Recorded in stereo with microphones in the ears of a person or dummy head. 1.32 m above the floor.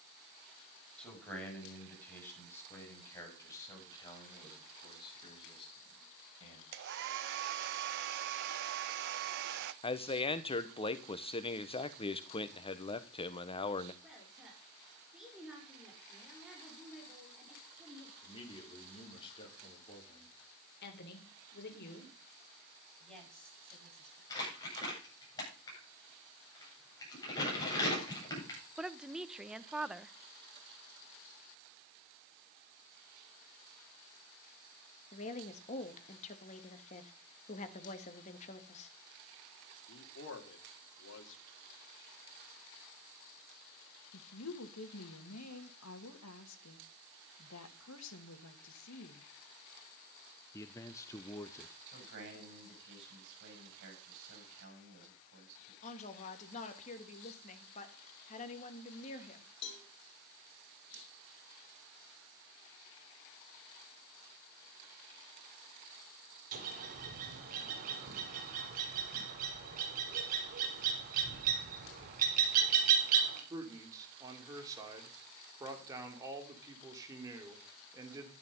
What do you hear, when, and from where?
1.0 s a man speaking: 5° left (ahead or behind), 7 m; by 6.6 s 35° left (ahead or behind), 7.5 m
6.7 s a hair dryer: 55° right (ahead or behind), 0.8 m
9.8 s a man speaking: 25° left (ahead or behind), 1.0 m
14.0 s a woman speaking: 5° right (ahead or behind), 4.5 m
18.2 s a man speaking: 30° left (ahead or behind), 4.5 m
20.8 s a woman speaking: 60° left (ahead or behind), 3.5 m
23.0 s a woman speaking: 5° left (ahead or behind), 9.5 m
24.3 s crumpling: 20° left (ahead or behind), 8.5 m
28.8 s a woman speaking: centre (ahead or behind), 0.7 m
35.1 s a woman speaking: 40° left (ahead or behind), 1.7 m
39.9 s a man speaking: 70° left (ahead or behind), 3 m
44.1 s a woman speaking: 80° left, 2.0 m
50.5 s a man speaking: 15° left (ahead or behind), 0.7 m
51.9 s a man speaking: 65° right (ahead or behind), 7.5 m
55.8 s a woman speaking: 40° left (ahead or behind), 2 m
59.6 s a cowbell: 65° left (ahead or behind), 3.5 m
66.5 s a bird: 50° right (ahead or behind), 4.5 m
73.5 s a man speaking: 20° right (ahead or behind), 3 m